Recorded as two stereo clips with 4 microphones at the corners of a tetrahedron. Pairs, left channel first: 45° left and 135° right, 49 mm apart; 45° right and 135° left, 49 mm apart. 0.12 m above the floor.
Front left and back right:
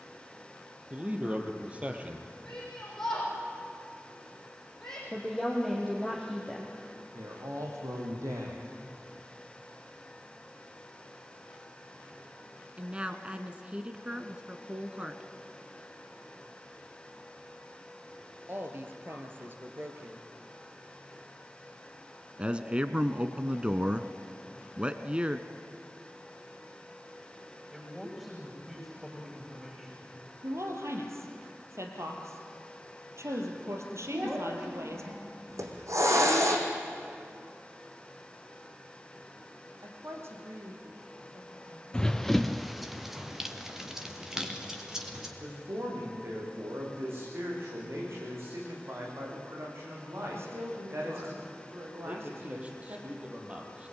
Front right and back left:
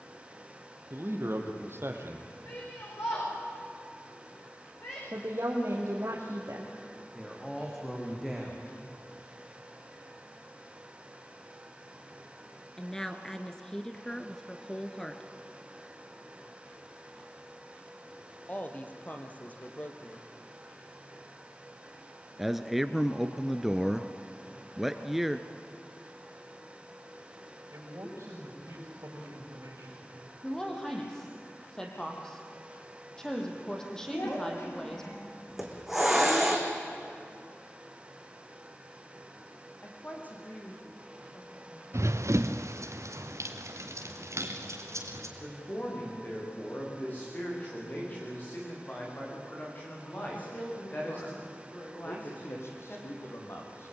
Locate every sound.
0.9 s a man speaking: 160° left, 3.5 m
2.5 s a shout: 35° right, 7.5 m
5.1 s a woman speaking: 140° left, 3.5 m
7.1 s a man speaking: 135° right, 6 m
12.8 s a woman speaking: 110° right, 1.6 m
18.5 s a woman speaking: 100° right, 2.5 m
22.4 s a man speaking: 145° right, 1.1 m
27.7 s a man speaking: 135° left, 7.5 m
30.4 s a woman speaking: 125° right, 4 m
34.1 s a child speaking: 75° right, 9.5 m
35.5 s a hiss: 140° right, 3.5 m
39.8 s a woman speaking: 105° right, 5.5 m
41.9 s running footsteps: 115° left, 0.8 m; by 45.3 s 145° left, 5 m
45.4 s a man speaking: 100° right, 10 m
50.3 s a woman speaking: 105° right, 7 m
52.0 s a man speaking: 75° right, 5 m